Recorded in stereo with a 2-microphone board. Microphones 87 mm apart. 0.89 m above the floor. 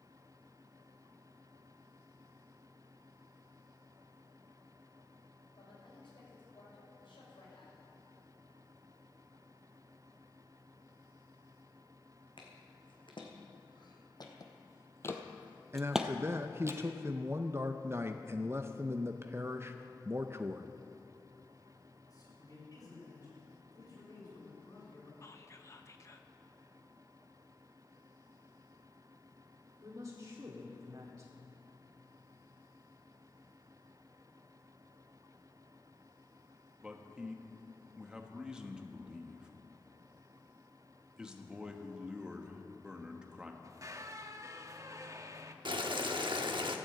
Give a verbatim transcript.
And after that, he took them one dark night and left them in the parish mortuary. We must surely connect. But he, we have reason to believe, is the boy who lured Bernard to crime.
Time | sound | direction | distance
5.6 | a woman speaking | 70° left (ahead or behind) | 5 m
12.4 | footsteps | 70° left (ahead or behind) | 2.5 m
15.7 | a man speaking | 30° right (ahead or behind) | 0.5 m
22.1 | a man speaking | 50° left (ahead or behind) | 6 m
25.2 | whispering | 35° left (ahead or behind) | 0.9 m
29.8 | a woman speaking | 50° right (ahead or behind) | 1.9 m
36.8 | a man speaking | 10° right (ahead or behind) | 1.3 m
43.6 | a squeak | 40° right (ahead or behind) | 0.8 m
45.6 | boiling | 65° right (ahead or behind) | 1.0 m